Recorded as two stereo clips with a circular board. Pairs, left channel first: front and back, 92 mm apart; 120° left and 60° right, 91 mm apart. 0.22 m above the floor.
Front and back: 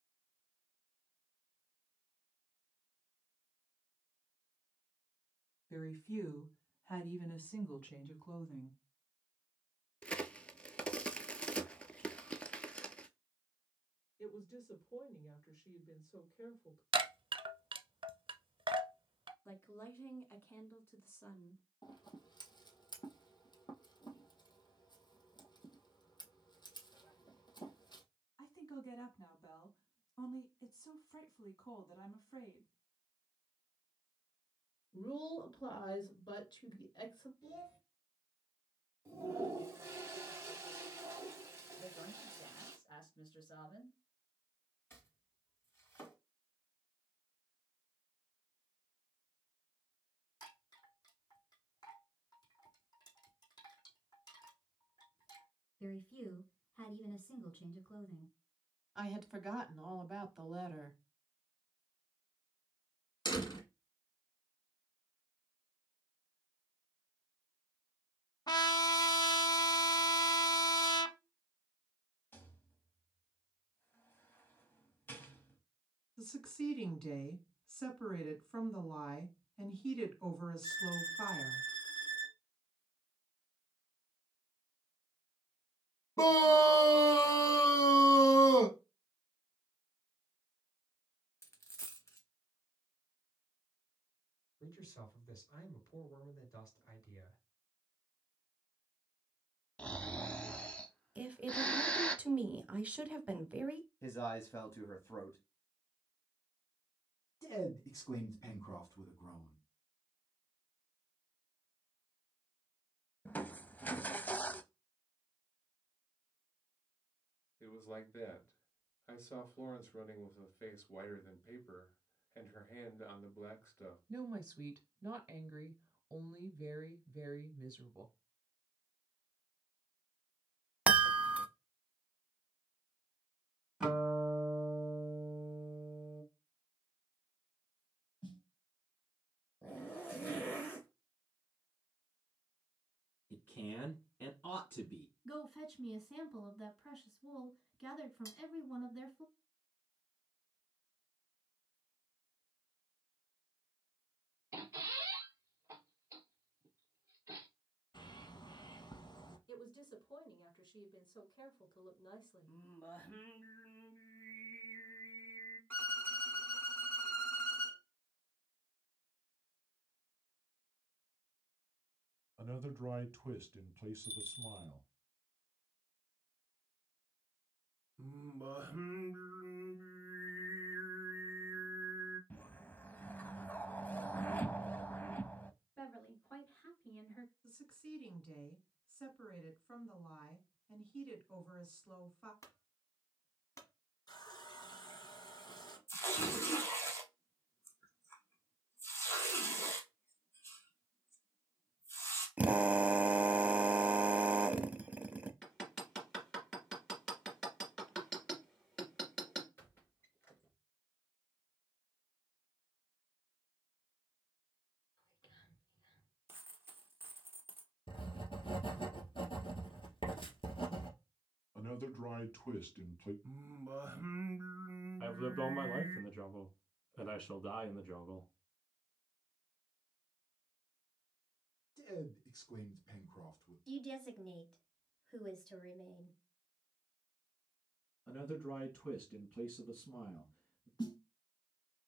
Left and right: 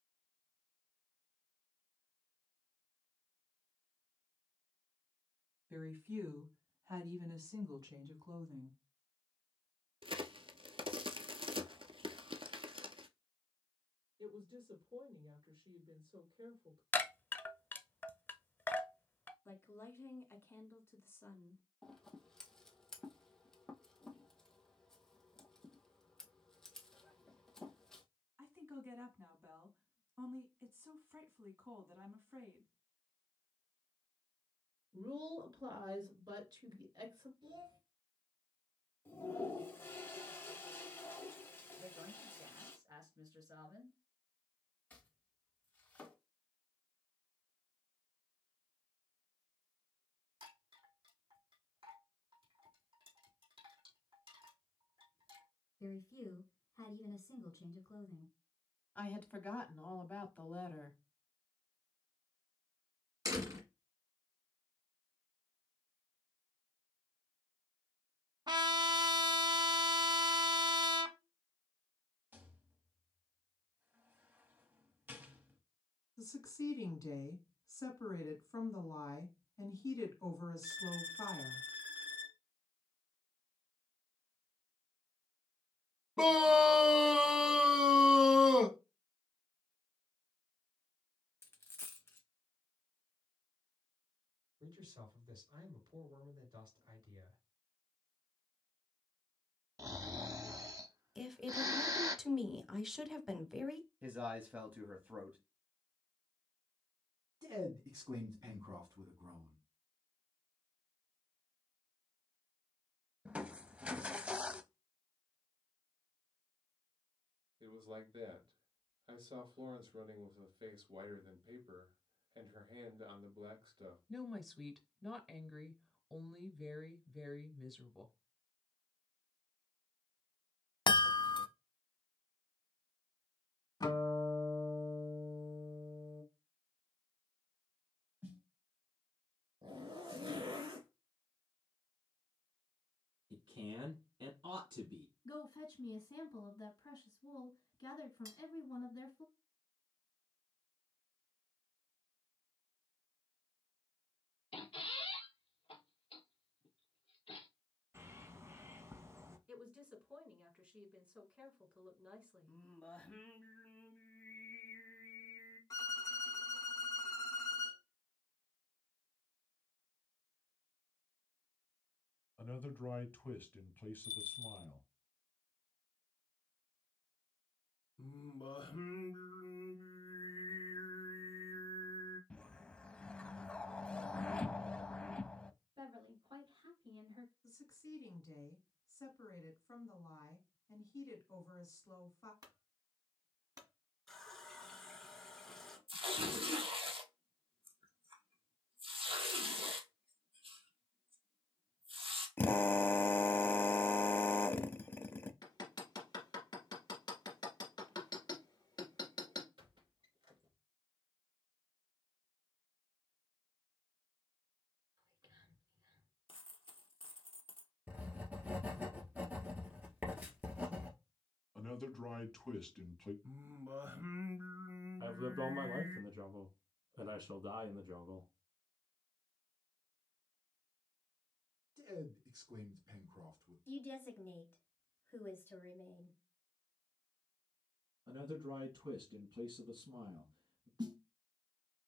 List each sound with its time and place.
5.7 s a woman speaking: 15° right, 1.9 m; by 8.8 s 80° right, 2.5 m
10.0 s a crack: 75° right, 0.6 m
14.2 s a woman speaking: 45° right, 3.5 m
16.9 s a chime: 175° right, 0.6 m
19.4 s a woman speaking: 60° left, 2.0 m
21.8 s scissors: 35° left, 1.1 m
28.4 s a woman speaking: 10° right, 2.0 m
34.9 s a woman speaking: 25° right, 2.5 m
37.4 s a child speaking: 40° right, 3.5 m
39.0 s a toilet flushing: 150° left, 1.4 m
41.8 s a woman speaking: 20° right, 2.5 m
44.9 s chopping: 55° left, 2 m
50.4 s a chime: 40° right, 3 m
55.8 s a woman speaking: 75° left, 2.5 m
59.0 s a woman speaking: 105° left, 1.2 m
63.2 s a door slam: 20° right, 1.9 m
68.5 s a trumpet: 30° right, 0.6 m
72.3 s a rattle: 25° right, 1.1 m
76.2 s a woman speaking: 80° left, 2.5 m
80.6 s a violin: 10° left, 0.9 m
86.2 s a scream: 20° left, 1.2 m
91.4 s a dropped coin: 60° left, 0.8 m
94.6 s a man speaking: 40° right, 3.5 m
99.8 s snoring: 70° right, 0.9 m
101.2 s a woman speaking: 140° right, 0.9 m
104.0 s a man speaking: 10° right, 1.0 m
107.4 s a man speaking: 35° right, 1.4 m
113.2 s crushing: 15° right, 0.5 m
117.6 s a man speaking: 55° right, 3 m
124.1 s a woman speaking: 145° right, 1.1 m
130.9 s a chime: 110° left, 0.6 m
133.8 s a guitar: 100° left, 2.5 m
138.2 s a snare drum: 5° left, 2.0 m
139.6 s a zipper: 65° right, 2.5 m
143.3 s a man speaking: 60° right, 2.5 m
145.2 s a woman speaking: 90° left, 2.5 m
148.2 s cutlery clinking: 30° right, 0.7 m
154.5 s a squeak: 125° left, 1.0 m
157.9 s a bird: 5° right, 0.7 m
159.5 s a woman speaking: 15° left, 1.9 m
162.5 s singing: 55° left, 1.1 m
165.7 s a violin: 70° left, 2.5 m
172.4 s a man speaking: 165° left, 1.1 m
174.0 s a bell: 125° left, 0.8 m
178.0 s singing: 120° left, 1.1 m
182.3 s a whoosh: 50° left, 0.5 m
185.8 s a woman speaking: 65° right, 3 m
187.4 s a woman speaking: 80° left, 2.5 m
192.4 s a clunk: 40° right, 1.2 m
194.1 s a running tap: 35° left, 1.7 m
195.9 s tearing paper: 60° right, 1.1 m
202.4 s a drill: 135° left, 0.6 m
205.4 s hammering: 85° left, 2.0 m
209.6 s a squeak: 60° right, 2.5 m
215.0 s whispering: 25° right, 2.5 m
216.3 s a dropped coin: 115° left, 1.2 m
217.9 s writing: 10° left, 1.5 m
221.6 s a man speaking: 35° left, 1.8 m
223.2 s singing: 115° right, 0.8 m
225.0 s a man speaking: 75° right, 2.5 m
231.8 s a man speaking: 30° right, 3 m
233.7 s a woman speaking: 80° left, 1.7 m
238.1 s a man speaking: 65° right, 3 m
240.8 s a snare drum: 30° right, 0.9 m